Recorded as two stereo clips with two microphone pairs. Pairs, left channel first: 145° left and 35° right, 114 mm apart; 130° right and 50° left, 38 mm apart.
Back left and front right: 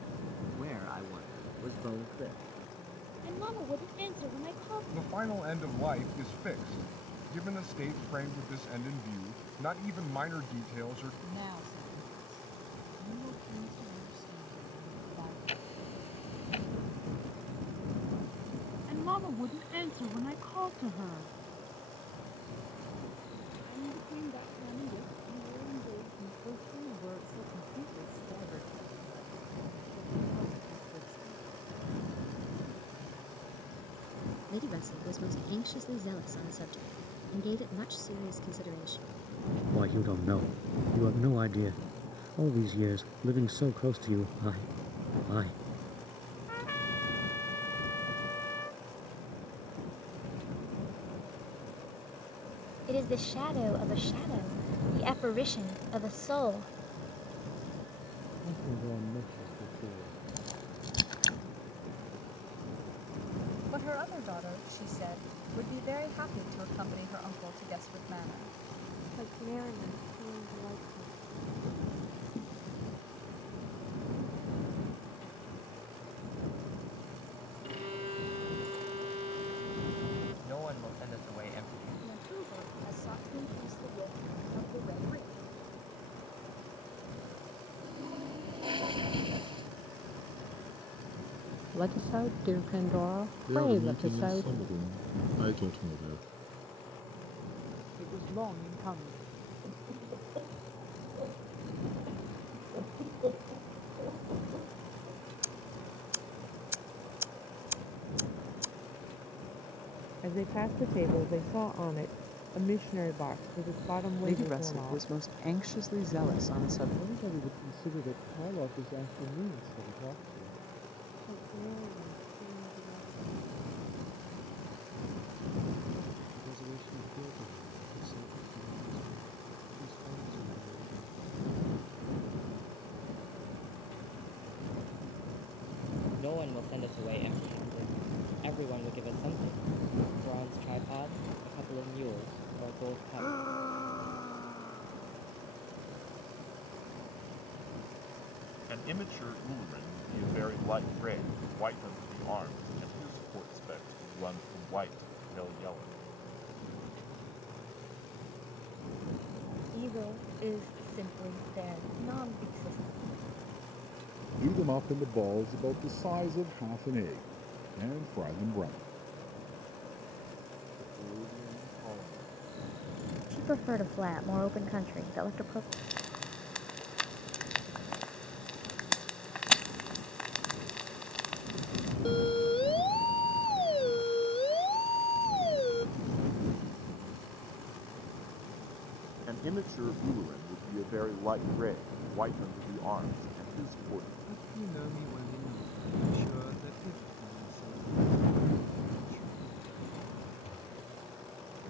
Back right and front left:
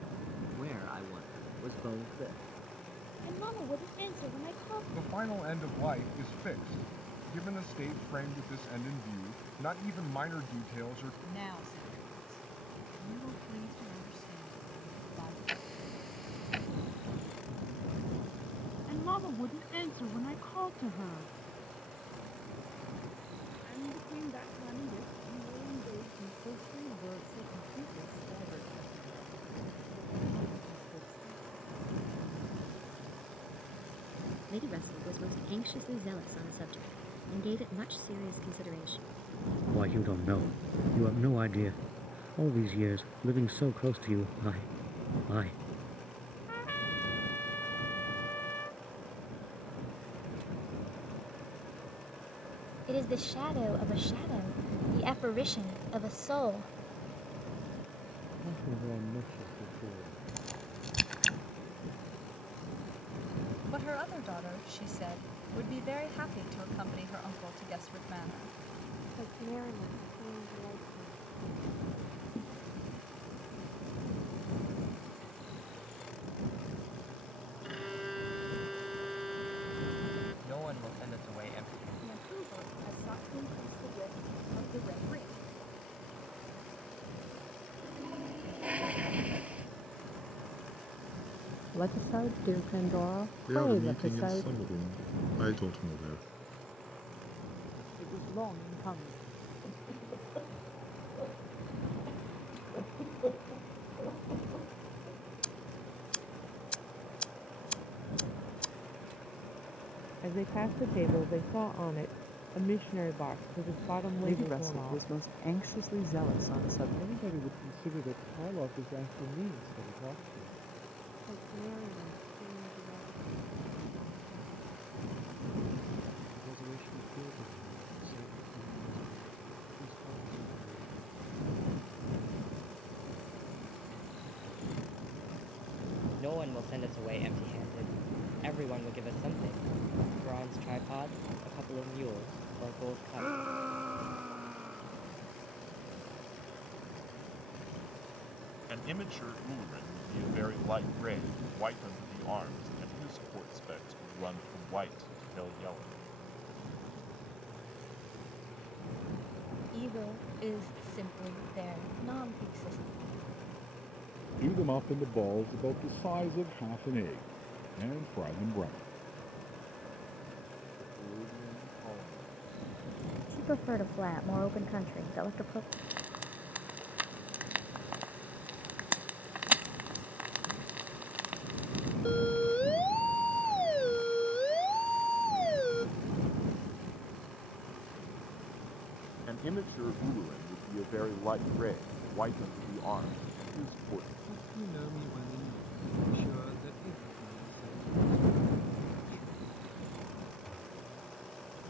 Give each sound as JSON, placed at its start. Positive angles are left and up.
{"t": 0.6, "sound": "a man speaking", "azimuth_deg": 25}
{"t": 3.2, "sound": "a woman speaking", "azimuth_deg": -110}
{"t": 4.9, "sound": "a man speaking", "azimuth_deg": -110}
{"t": 11.2, "sound": "a woman speaking", "azimuth_deg": -65}
{"t": 15.5, "sound": "ticking", "azimuth_deg": 145}
{"t": 18.9, "sound": "a woman speaking", "azimuth_deg": -105}
{"t": 23.6, "sound": "a woman speaking", "azimuth_deg": 170}
{"t": 26.4, "sound": "a woman speaking", "azimuth_deg": -145}
{"t": 34.5, "sound": "a woman speaking", "azimuth_deg": 90}
{"t": 39.7, "sound": "a man speaking", "azimuth_deg": 10}
{"t": 46.5, "sound": "a trumpet", "azimuth_deg": -150}
{"t": 52.9, "sound": "a woman speaking", "azimuth_deg": 70}
{"t": 58.4, "sound": "a man speaking", "azimuth_deg": 105}
{"t": 60.3, "sound": "a crack", "azimuth_deg": 160}
{"t": 63.7, "sound": "a woman speaking", "azimuth_deg": -15}
{"t": 69.2, "sound": "a woman speaking", "azimuth_deg": -140}
{"t": 72.3, "sound": "a thud", "azimuth_deg": 140}
{"t": 77.6, "sound": "a violin", "azimuth_deg": -35}
{"t": 80.4, "sound": "a man speaking", "azimuth_deg": -160}
{"t": 82.0, "sound": "a woman speaking", "azimuth_deg": -165}
{"t": 87.8, "sound": "a toilet flushing", "azimuth_deg": 0}
{"t": 91.7, "sound": "a woman speaking", "azimuth_deg": -115}
{"t": 93.5, "sound": "a man speaking", "azimuth_deg": -50}
{"t": 98.0, "sound": "a woman speaking", "azimuth_deg": -110}
{"t": 99.6, "sound": "laughter", "azimuth_deg": -65}
{"t": 105.4, "sound": "ticking", "azimuth_deg": -90}
{"t": 110.2, "sound": "a woman speaking", "azimuth_deg": -155}
{"t": 114.2, "sound": "a woman speaking", "azimuth_deg": -135}
{"t": 117.0, "sound": "a man speaking", "azimuth_deg": 100}
{"t": 121.3, "sound": "a woman speaking", "azimuth_deg": 135}
{"t": 126.3, "sound": "a man speaking", "azimuth_deg": 5}
{"t": 136.2, "sound": "a man speaking", "azimuth_deg": 125}
{"t": 143.2, "sound": "a shout", "azimuth_deg": 95}
{"t": 148.7, "sound": "a man speaking", "azimuth_deg": 115}
{"t": 159.7, "sound": "a woman speaking", "azimuth_deg": -60}
{"t": 164.4, "sound": "a man speaking", "azimuth_deg": -95}
{"t": 170.8, "sound": "a man speaking", "azimuth_deg": -110}
{"t": 173.3, "sound": "a woman speaking", "azimuth_deg": -120}
{"t": 175.7, "sound": "frying", "azimuth_deg": 60}
{"t": 182.1, "sound": "a siren", "azimuth_deg": 180}
{"t": 189.3, "sound": "a man speaking", "azimuth_deg": -100}
{"t": 194.3, "sound": "a man speaking", "azimuth_deg": -150}
{"t": 200.4, "sound": "a thud", "azimuth_deg": 150}